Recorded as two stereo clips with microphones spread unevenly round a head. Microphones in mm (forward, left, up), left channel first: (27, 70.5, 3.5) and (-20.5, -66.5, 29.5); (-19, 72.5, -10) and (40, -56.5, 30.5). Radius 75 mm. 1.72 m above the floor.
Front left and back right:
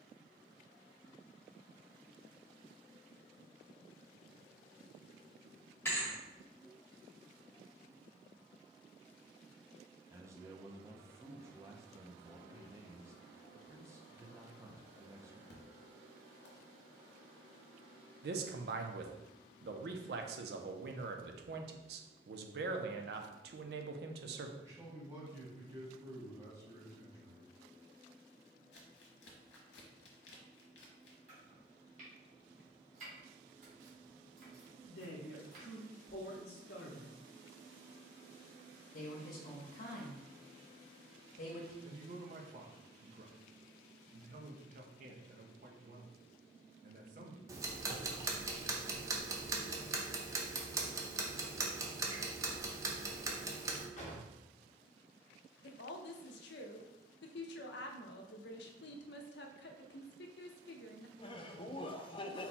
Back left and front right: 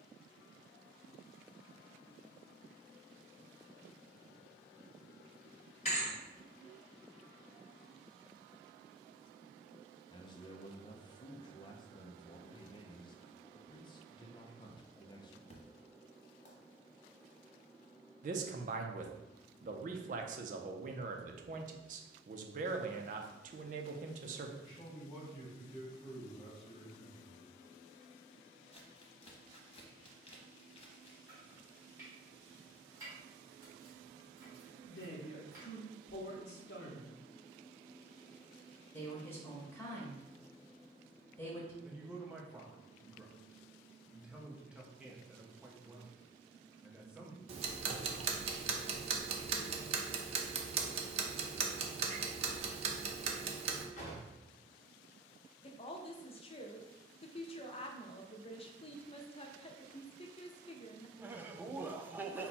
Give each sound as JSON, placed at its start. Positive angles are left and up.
{"t": 5.8, "sound": "a thud", "azimuth_deg": 155, "distance_m": 1.6}
{"t": 10.1, "sound": "a man speaking", "azimuth_deg": 180, "distance_m": 0.5}
{"t": 15.5, "sound": "an explosion", "azimuth_deg": 65, "distance_m": 0.9}
{"t": 18.2, "sound": "a man speaking", "azimuth_deg": -95, "distance_m": 0.6}
{"t": 24.6, "sound": "a man speaking", "azimuth_deg": 180, "distance_m": 1.3}
{"t": 28.7, "sound": "crumpling", "azimuth_deg": 65, "distance_m": 0.9}
{"t": 31.3, "sound": "chopping", "azimuth_deg": -125, "distance_m": 1.8}
{"t": 34.8, "sound": "a man speaking", "azimuth_deg": 90, "distance_m": 0.9}
{"t": 38.9, "sound": "a woman speaking", "azimuth_deg": 30, "distance_m": 0.8}
{"t": 41.8, "sound": "a man speaking", "azimuth_deg": -145, "distance_m": 0.7}
{"t": 47.5, "sound": "ticking", "azimuth_deg": -50, "distance_m": 0.5}
{"t": 54.0, "sound": "a drawer", "azimuth_deg": 95, "distance_m": 1.1}
{"t": 55.6, "sound": "a woman speaking", "azimuth_deg": 60, "distance_m": 0.6}
{"t": 61.2, "sound": "laughter", "azimuth_deg": 15, "distance_m": 0.5}